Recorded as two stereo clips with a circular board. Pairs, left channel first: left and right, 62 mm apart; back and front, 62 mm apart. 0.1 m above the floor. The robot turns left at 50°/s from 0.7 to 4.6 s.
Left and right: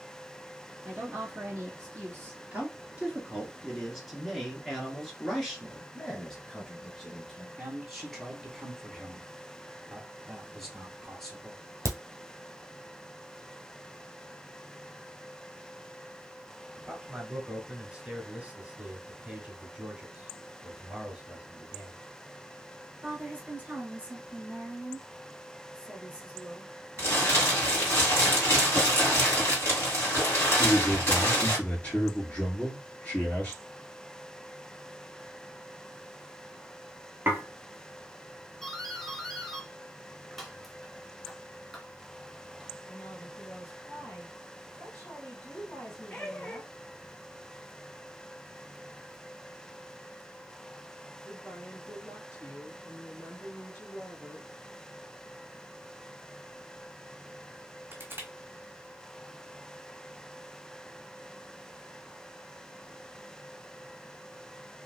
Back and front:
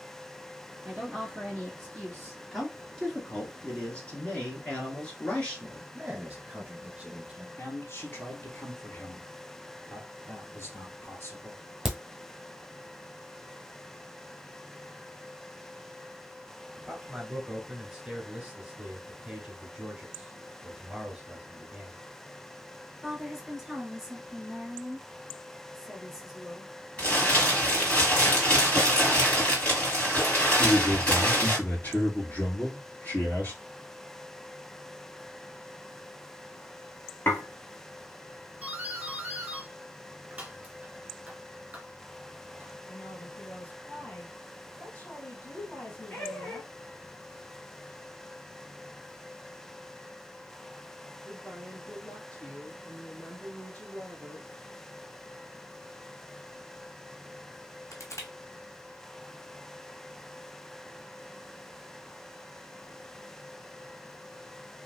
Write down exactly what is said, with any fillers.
I don't offer any excuse. How difficult it is to name animals rationally. Man is contradictory. And she tried to comfort him. But that was not possible. I popped my book open and stared listlessly at the page of the Georges, where tomorrow's lesson began. Father has been telling me something, Marion, said Missus Lowe. Should we go back into that terrible jungle? She asked.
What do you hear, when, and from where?
0.8 s a woman speaking: 40° right, 1.8 m; by 2.4 s 120° right, 1.8 m
2.5 s a man speaking: 95° right, 1.3 m; by 5.8 s 160° left, 1.3 m
6.0 s a man speaking: 25° left, 1.1 m
7.6 s a man speaking: 175° left, 1.4 m
11.8 s a crack: 80° right, 0.9 m
16.8 s a man speaking: 60° right, 1.2 m
23.0 s a woman speaking: 80° right, 1.2 m
27.0 s crumpling: 115° left, 2.5 m
30.6 s a man speaking: 140° left, 2 m
37.3 s dishes clattering: 140° right, 1.2 m
38.6 s a doorbell: 15° left, 1.5 m
42.9 s a woman speaking: 125° left, 2.5 m
46.1 s laughter: 130° left, 1.8 m
51.2 s a woman speaking: 105° left, 2.5 m
57.9 s crushing: 145° right, 1.0 m